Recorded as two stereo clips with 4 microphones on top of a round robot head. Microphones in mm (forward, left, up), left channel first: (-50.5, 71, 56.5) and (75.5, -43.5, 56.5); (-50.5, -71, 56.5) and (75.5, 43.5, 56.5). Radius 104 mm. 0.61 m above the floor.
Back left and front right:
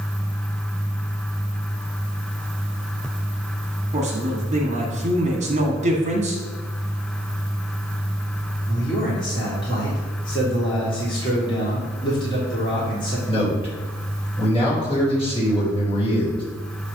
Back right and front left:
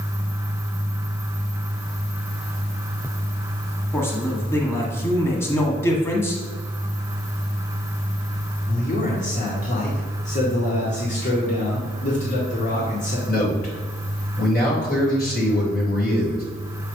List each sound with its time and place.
3.9 s a man speaking: 65° right, 1.5 m
8.7 s a man speaking: 165° right, 1.8 m
13.3 s a man speaking: 165° right, 3 m